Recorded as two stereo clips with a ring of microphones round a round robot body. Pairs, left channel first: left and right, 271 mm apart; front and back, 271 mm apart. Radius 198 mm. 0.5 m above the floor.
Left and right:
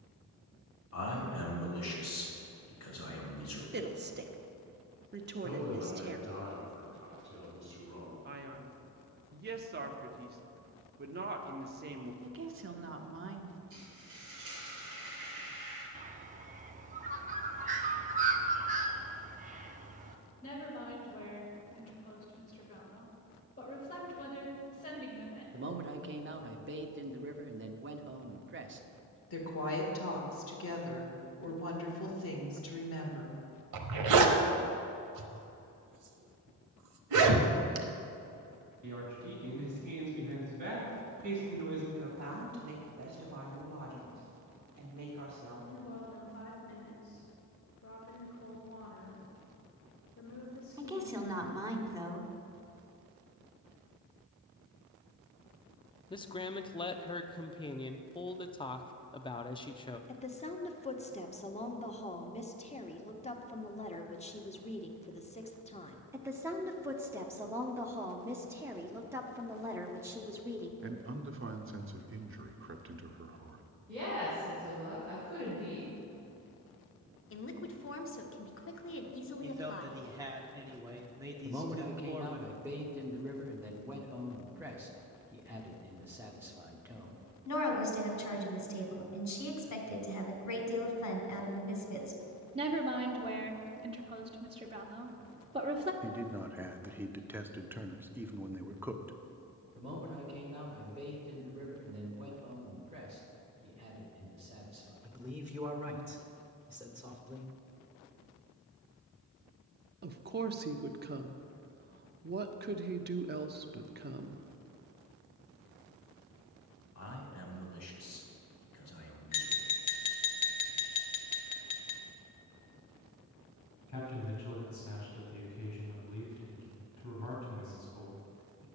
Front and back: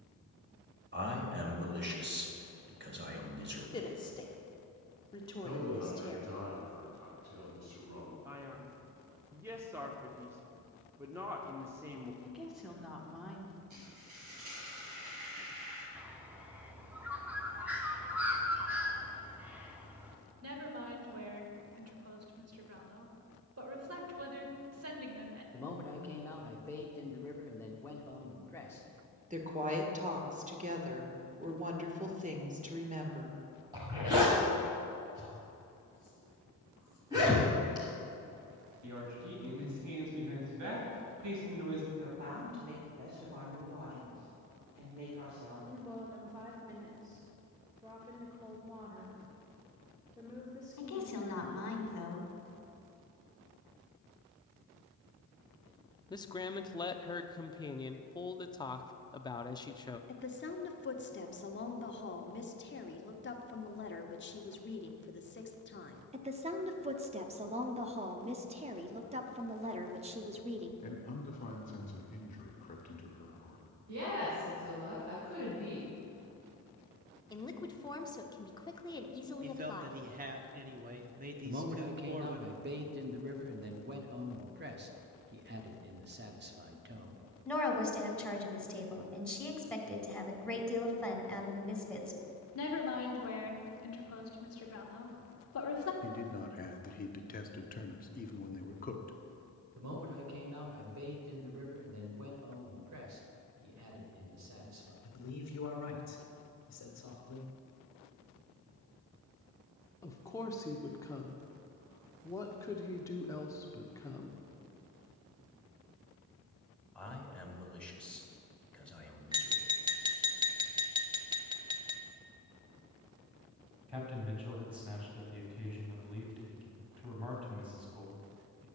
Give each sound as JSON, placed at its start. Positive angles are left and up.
{"t": 0.9, "sound": "a man speaking", "azimuth_deg": 130, "distance_m": 2.5}
{"t": 3.7, "sound": "a woman speaking", "azimuth_deg": -65, "distance_m": 1.0}
{"t": 5.4, "sound": "a man speaking", "azimuth_deg": -145, "distance_m": 3.5}
{"t": 8.2, "sound": "a man speaking", "azimuth_deg": -105, "distance_m": 0.9}
{"t": 12.2, "sound": "a woman speaking", "azimuth_deg": -90, "distance_m": 1.0}
{"t": 13.7, "sound": "frying", "azimuth_deg": -145, "distance_m": 2.5}
{"t": 15.9, "sound": "a bird", "azimuth_deg": -100, "distance_m": 0.7}
{"t": 20.4, "sound": "a woman speaking", "azimuth_deg": 155, "distance_m": 2.0}
{"t": 25.5, "sound": "a man speaking", "azimuth_deg": -80, "distance_m": 1.0}
{"t": 29.3, "sound": "a woman speaking", "azimuth_deg": 120, "distance_m": 1.9}
{"t": 33.7, "sound": "a zipper", "azimuth_deg": -100, "distance_m": 1.0}
{"t": 38.8, "sound": "a man speaking", "azimuth_deg": -155, "distance_m": 3.5}
{"t": 41.9, "sound": "a woman speaking", "azimuth_deg": -130, "distance_m": 1.5}
{"t": 45.6, "sound": "a woman speaking", "azimuth_deg": 105, "distance_m": 1.8}
{"t": 50.8, "sound": "a woman speaking", "azimuth_deg": -15, "distance_m": 1.8}
{"t": 56.1, "sound": "a man speaking", "azimuth_deg": 50, "distance_m": 0.7}
{"t": 60.1, "sound": "a woman speaking", "azimuth_deg": 30, "distance_m": 1.3}
{"t": 66.1, "sound": "a woman speaking", "azimuth_deg": -160, "distance_m": 0.8}
{"t": 70.8, "sound": "a man speaking", "azimuth_deg": -60, "distance_m": 1.2}
{"t": 73.9, "sound": "a woman speaking", "azimuth_deg": 175, "distance_m": 2.5}
{"t": 77.3, "sound": "a woman speaking", "azimuth_deg": 70, "distance_m": 1.3}
{"t": 79.4, "sound": "a man speaking", "azimuth_deg": -160, "distance_m": 0.8}
{"t": 81.4, "sound": "a man speaking", "azimuth_deg": -170, "distance_m": 1.0}
{"t": 87.5, "sound": "a woman speaking", "azimuth_deg": 85, "distance_m": 2.5}
{"t": 92.5, "sound": "a woman speaking", "azimuth_deg": -20, "distance_m": 1.1}
{"t": 96.0, "sound": "a man speaking", "azimuth_deg": -15, "distance_m": 0.9}
{"t": 99.8, "sound": "a man speaking", "azimuth_deg": -160, "distance_m": 2.0}
{"t": 105.0, "sound": "a man speaking", "azimuth_deg": -5, "distance_m": 1.6}
{"t": 110.0, "sound": "a woman speaking", "azimuth_deg": -70, "distance_m": 0.8}
{"t": 117.0, "sound": "a man speaking", "azimuth_deg": 85, "distance_m": 2.5}
{"t": 119.3, "sound": "tapping", "azimuth_deg": 105, "distance_m": 1.0}
{"t": 123.9, "sound": "a man speaking", "azimuth_deg": 110, "distance_m": 4.0}